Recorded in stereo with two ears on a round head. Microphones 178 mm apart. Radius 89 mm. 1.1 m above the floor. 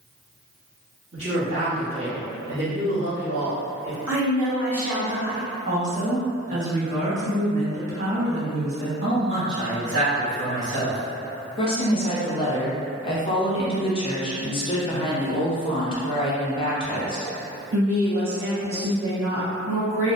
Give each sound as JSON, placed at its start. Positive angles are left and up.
{"t": 1.1, "sound": "a woman speaking", "side_deg": -35, "distance_m": 1.1}
{"t": 4.1, "sound": "a woman speaking", "side_deg": -10, "distance_m": 1.0}
{"t": 5.7, "sound": "a woman speaking", "side_deg": -40, "distance_m": 1.2}
{"t": 9.0, "sound": "a man speaking", "side_deg": -55, "distance_m": 1.6}
{"t": 11.6, "sound": "a woman speaking", "side_deg": 25, "distance_m": 0.7}
{"t": 17.7, "sound": "a woman speaking", "side_deg": -70, "distance_m": 0.7}